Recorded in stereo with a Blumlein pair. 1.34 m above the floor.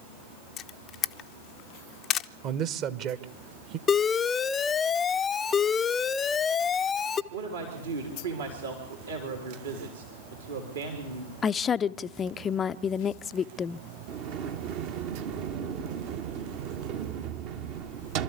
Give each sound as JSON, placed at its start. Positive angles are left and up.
{"t": 0.6, "sound": "a camera shutter", "azimuth_deg": 30, "distance_m": 0.6}
{"t": 2.4, "sound": "a man speaking", "azimuth_deg": -35, "distance_m": 1.3}
{"t": 3.9, "sound": "an alarm", "azimuth_deg": 20, "distance_m": 0.6}
{"t": 7.3, "sound": "a man speaking", "azimuth_deg": -65, "distance_m": 3.5}
{"t": 11.4, "sound": "a woman speaking", "azimuth_deg": 20, "distance_m": 0.6}
{"t": 14.1, "sound": "a sliding door", "azimuth_deg": -45, "distance_m": 1.2}